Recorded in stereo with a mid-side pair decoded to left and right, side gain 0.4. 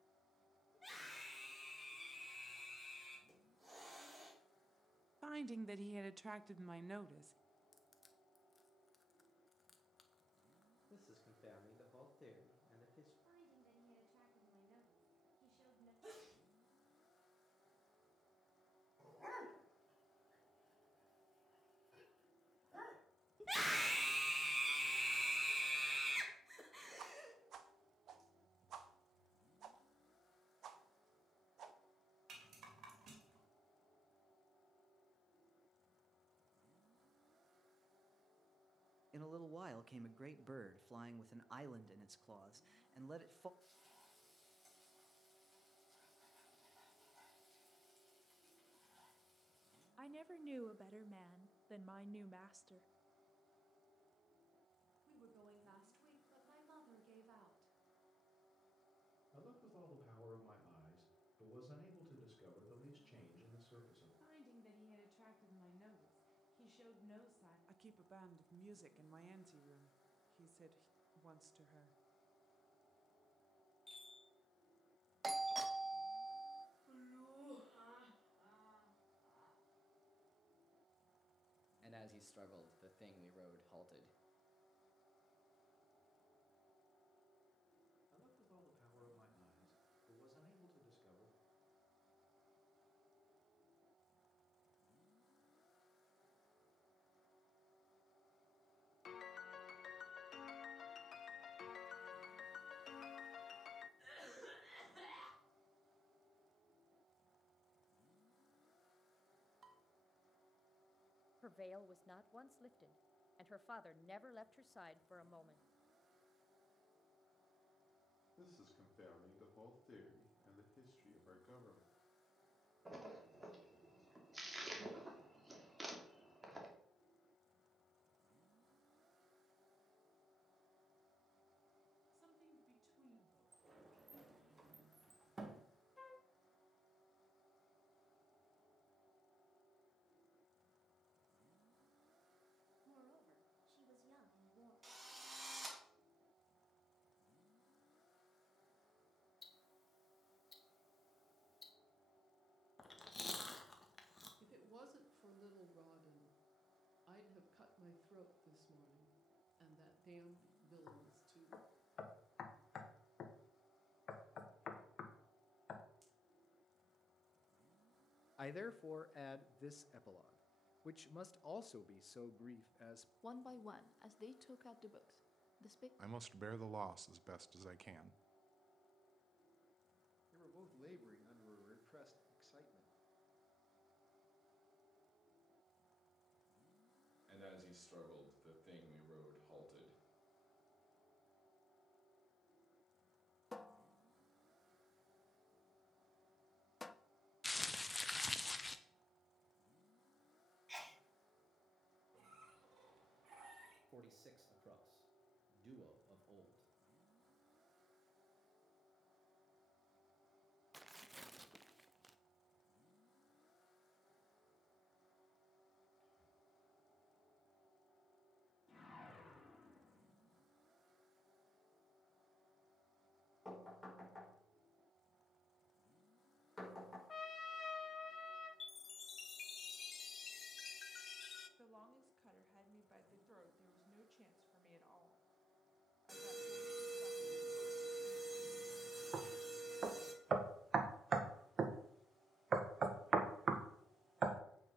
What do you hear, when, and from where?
0.7 s a scream: 10° left, 6.5 m; by 3.2 s 25° left, 6.5 m
3.3 s a hiss: 20° right, 5.5 m
5.2 s a woman speaking: 25° right, 0.6 m
7.7 s crushing: 25° left, 1.4 m
10.9 s a man speaking: 15° left, 2 m
13.2 s a woman speaking: 65° right, 2.0 m
16.0 s a sneeze: 30° right, 5 m
19.0 s a dog barking: 10° right, 5 m
23.4 s a scream: 5° right, 1.7 m
27.0 s a whoosh: 70° right, 1.0 m
32.3 s a rattle: 65° right, 3.5 m
39.1 s a man speaking: 30° right, 0.8 m
43.6 s frying: 10° right, 5.5 m
50.0 s a woman speaking: 15° right, 0.6 m
55.1 s a woman speaking: 65° right, 2.5 m
59.3 s a man speaking: 5° right, 6 m
64.2 s a woman speaking: 5° left, 1.8 m
67.7 s a woman speaking: 40° right, 1.2 m
73.9 s a chime: 20° left, 6 m
75.2 s a doorbell: 25° right, 1.0 m
76.9 s laughter: 55° right, 3.5 m
81.8 s a man speaking: straight ahead, 1.2 m
88.1 s a man speaking: 5° right, 4 m
99.0 s a piano: 55° left, 0.6 m
104.0 s a cough: 15° right, 6.5 m
109.6 s dishes clattering: 45° right, 2 m
111.4 s a woman speaking: 20° left, 0.6 m
118.4 s a man speaking: 25° left, 2.5 m
122.8 s a splash: 25° right, 3 m
132.1 s a woman speaking: 30° right, 5 m
133.5 s a sliding door: 30° right, 1.6 m
136.0 s a flute: 20° left, 0.7 m
142.8 s a woman speaking: 65° right, 1.9 m
144.8 s a drill: 25° right, 3 m
149.4 s ticking: 30° left, 2 m
152.8 s chewing: 20° left, 2 m
154.4 s a woman speaking: 45° right, 1.8 m
160.9 s knocking: 55° left, 1.3 m
166.0 s a pop: 25° right, 4.5 m
168.4 s a man speaking: 35° left, 0.8 m
173.2 s a woman speaking: 25° left, 1.0 m
176.0 s a man speaking: 45° right, 0.6 m
180.3 s a man speaking: 5° left, 1.9 m
187.3 s a man speaking: 25° right, 5 m
193.5 s a cupboard door: 20° left, 0.6 m
197.4 s crumpling: 15° left, 1.0 m
200.7 s a sneeze: 5° right, 1.0 m
202.1 s a squeak: 65° right, 2.5 m
203.9 s a man speaking: 45° right, 1.4 m
210.7 s tearing paper: 15° right, 0.8 m
216.0 s whispering: 5° right, 3.5 m
218.7 s a whoosh: 40° left, 3 m
223.4 s knocking: 10° left, 5.5 m
227.1 s a trumpet: 40° left, 1.6 m
228.6 s a chime: 50° left, 0.9 m
231.6 s a woman speaking: 10° right, 2 m
236.1 s an alarm: 10° right, 5.5 m
239.1 s knocking: 50° right, 1.5 m